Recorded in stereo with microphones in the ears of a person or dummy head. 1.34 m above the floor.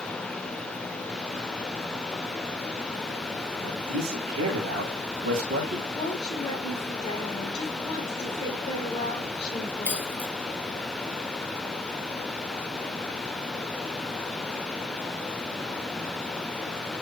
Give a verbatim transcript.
Easy care now. Was what? All she let me see down. Just wants to take her a while, she said.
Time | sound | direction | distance
3.6 | a man speaking | 65° right (ahead or behind) | 4.5 m
5.9 | a woman speaking | 30° left (ahead or behind) | 5.5 m
9.8 | keys jangling | 15° left (ahead or behind) | 2 m